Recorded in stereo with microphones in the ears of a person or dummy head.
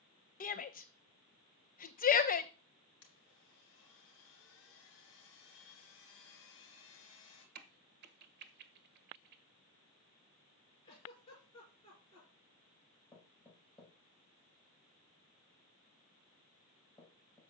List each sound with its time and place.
0.4 s a shout: 40° left (ahead or behind), 0.8 m
3.0 s a blender: 70° left (ahead or behind), 3.5 m
7.5 s a crack: 50° right (ahead or behind), 1.2 m
10.8 s a giggle: 30° left (ahead or behind), 4.5 m
13.1 s knocking: 10° left (ahead or behind), 4 m